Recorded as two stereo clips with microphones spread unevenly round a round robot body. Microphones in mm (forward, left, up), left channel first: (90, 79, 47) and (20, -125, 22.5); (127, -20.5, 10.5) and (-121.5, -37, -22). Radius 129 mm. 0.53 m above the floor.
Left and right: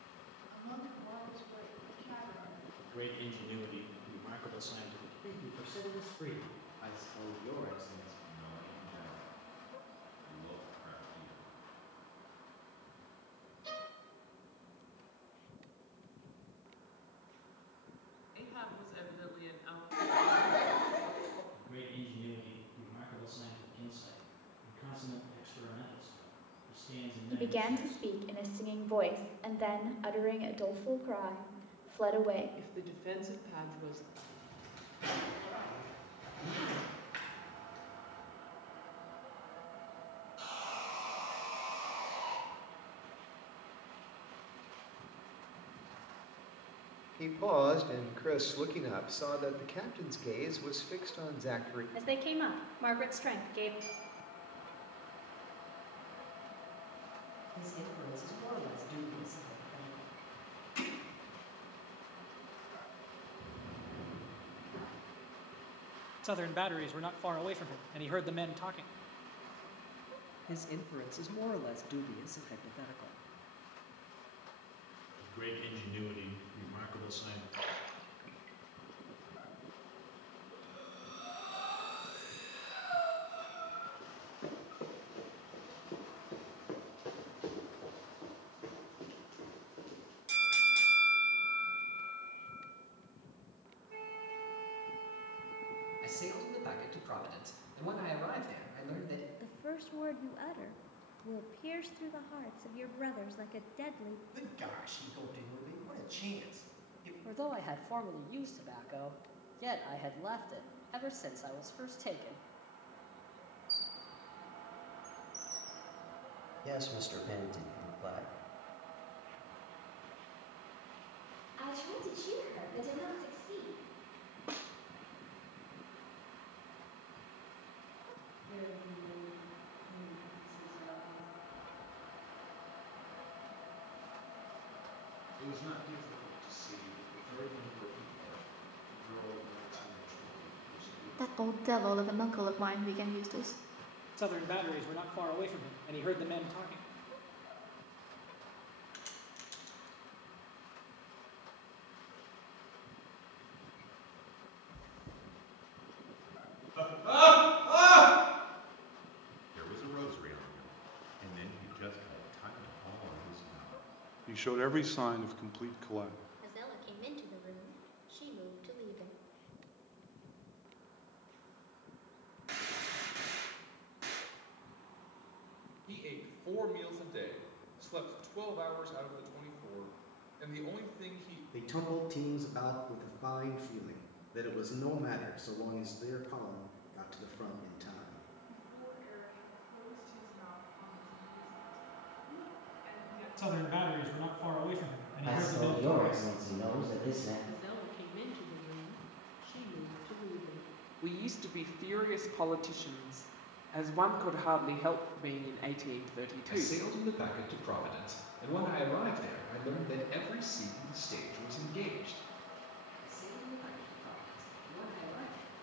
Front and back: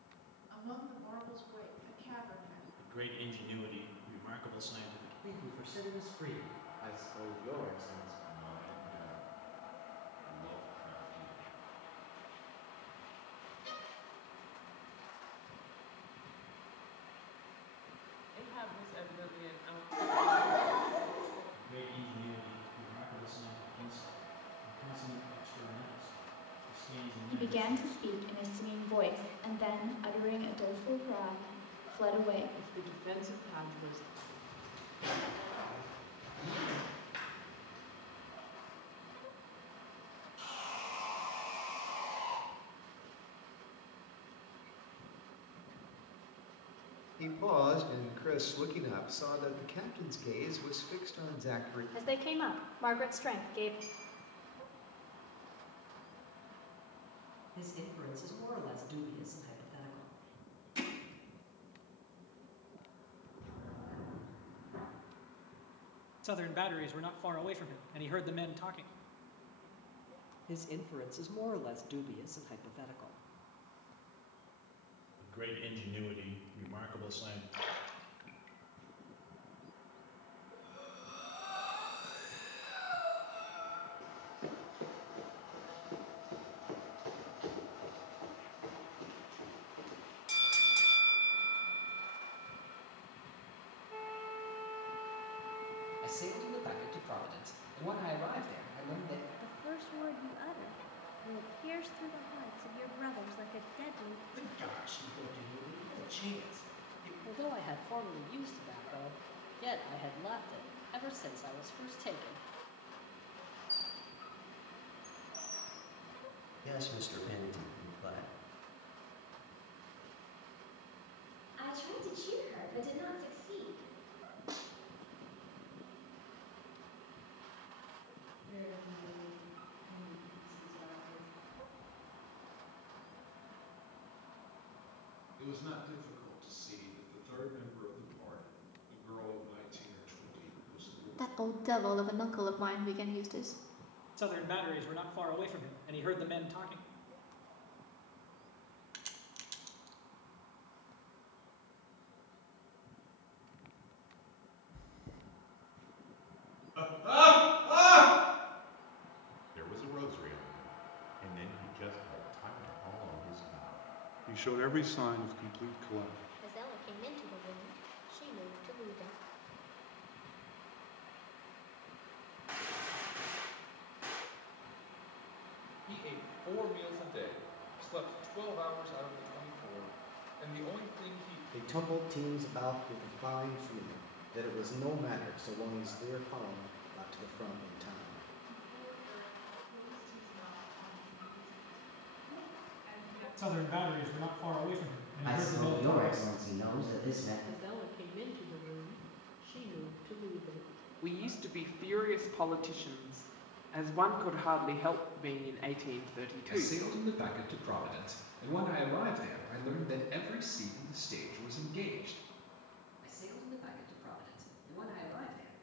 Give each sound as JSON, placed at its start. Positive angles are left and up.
{"t": 0.5, "sound": "a woman speaking", "azimuth_deg": -145, "distance_m": 3.5}
{"t": 2.8, "sound": "a man speaking", "azimuth_deg": 180, "distance_m": 2.0}
{"t": 5.2, "sound": "a man speaking", "azimuth_deg": 160, "distance_m": 1.8}
{"t": 6.8, "sound": "a man speaking", "azimuth_deg": 110, "distance_m": 1.5}
{"t": 8.3, "sound": "a man speaking", "azimuth_deg": -165, "distance_m": 6.0}
{"t": 13.6, "sound": "a violin", "azimuth_deg": -45, "distance_m": 2.0}
{"t": 18.4, "sound": "a woman speaking", "azimuth_deg": 80, "distance_m": 1.8}
{"t": 19.9, "sound": "laughter", "azimuth_deg": 85, "distance_m": 0.9}
{"t": 21.5, "sound": "a man speaking", "azimuth_deg": -175, "distance_m": 4.0}
{"t": 27.3, "sound": "a woman speaking", "azimuth_deg": -30, "distance_m": 1.8}
{"t": 32.6, "sound": "a woman speaking", "azimuth_deg": -150, "distance_m": 1.5}
{"t": 34.1, "sound": "a zipper", "azimuth_deg": -105, "distance_m": 6.5}
{"t": 40.4, "sound": "sawing", "azimuth_deg": -110, "distance_m": 4.5}
{"t": 47.2, "sound": "a man speaking", "azimuth_deg": -20, "distance_m": 1.5}
{"t": 51.9, "sound": "a woman speaking", "azimuth_deg": -75, "distance_m": 1.3}
{"t": 53.8, "sound": "a clink", "azimuth_deg": -160, "distance_m": 7.0}
{"t": 57.5, "sound": "a man speaking", "azimuth_deg": 145, "distance_m": 3.5}
{"t": 60.8, "sound": "hammering", "azimuth_deg": 110, "distance_m": 1.9}
{"t": 63.4, "sound": "a drawer", "azimuth_deg": -135, "distance_m": 6.5}
{"t": 66.2, "sound": "a man speaking", "azimuth_deg": -35, "distance_m": 0.7}
{"t": 70.5, "sound": "a man speaking", "azimuth_deg": 70, "distance_m": 0.8}
{"t": 75.2, "sound": "a man speaking", "azimuth_deg": 105, "distance_m": 1.8}
{"t": 77.5, "sound": "a splash", "azimuth_deg": -55, "distance_m": 2.0}
{"t": 80.5, "sound": "breathing", "azimuth_deg": -115, "distance_m": 6.0}
{"t": 84.0, "sound": "running footsteps", "azimuth_deg": 120, "distance_m": 2.5}
{"t": 90.3, "sound": "a bell", "azimuth_deg": -95, "distance_m": 1.9}
{"t": 93.9, "sound": "a flute", "azimuth_deg": -100, "distance_m": 1.4}
{"t": 96.0, "sound": "a man speaking", "azimuth_deg": -105, "distance_m": 3.0}
{"t": 99.4, "sound": "a woman speaking", "azimuth_deg": 45, "distance_m": 0.8}
{"t": 104.3, "sound": "a man speaking", "azimuth_deg": -50, "distance_m": 3.5}
{"t": 107.2, "sound": "a man speaking", "azimuth_deg": -60, "distance_m": 1.1}
{"t": 113.7, "sound": "a squeak", "azimuth_deg": -95, "distance_m": 3.5}
{"t": 116.6, "sound": "a man speaking", "azimuth_deg": -40, "distance_m": 2.5}
{"t": 121.6, "sound": "a woman speaking", "azimuth_deg": -130, "distance_m": 7.0}
{"t": 124.5, "sound": "a snare drum", "azimuth_deg": -155, "distance_m": 0.6}
{"t": 128.5, "sound": "a woman speaking", "azimuth_deg": -115, "distance_m": 7.0}
{"t": 131.5, "sound": "chewing", "azimuth_deg": -150, "distance_m": 5.5}
{"t": 135.4, "sound": "a man speaking", "azimuth_deg": -165, "distance_m": 6.0}
{"t": 141.2, "sound": "a woman speaking", "azimuth_deg": -75, "distance_m": 0.8}
{"t": 144.2, "sound": "a man speaking", "azimuth_deg": -10, "distance_m": 1.1}
{"t": 148.9, "sound": "a crack", "azimuth_deg": 155, "distance_m": 0.8}
{"t": 154.7, "sound": "chewing", "azimuth_deg": -120, "distance_m": 2.5}
{"t": 156.8, "sound": "a scream", "azimuth_deg": -150, "distance_m": 6.0}
{"t": 159.6, "sound": "a man speaking", "azimuth_deg": 70, "distance_m": 1.8}
{"t": 164.3, "sound": "a man speaking", "azimuth_deg": -25, "distance_m": 0.8}
{"t": 166.4, "sound": "a woman speaking", "azimuth_deg": -80, "distance_m": 1.7}
{"t": 172.5, "sound": "a gunshot", "azimuth_deg": -100, "distance_m": 0.8}
{"t": 175.9, "sound": "a man speaking", "azimuth_deg": -70, "distance_m": 2.0}
{"t": 181.5, "sound": "a man speaking", "azimuth_deg": 115, "distance_m": 1.1}
{"t": 188.5, "sound": "a woman speaking", "azimuth_deg": -135, "distance_m": 4.5}
{"t": 193.4, "sound": "a man speaking", "azimuth_deg": 100, "distance_m": 3.5}
{"t": 195.2, "sound": "a man speaking", "azimuth_deg": 175, "distance_m": 2.0}
{"t": 197.4, "sound": "a woman speaking", "azimuth_deg": 110, "distance_m": 1.4}
{"t": 201.0, "sound": "a woman speaking", "azimuth_deg": -125, "distance_m": 1.1}
{"t": 206.5, "sound": "a man speaking", "azimuth_deg": 135, "distance_m": 2.0}
{"t": 213.0, "sound": "a man speaking", "azimuth_deg": -105, "distance_m": 4.5}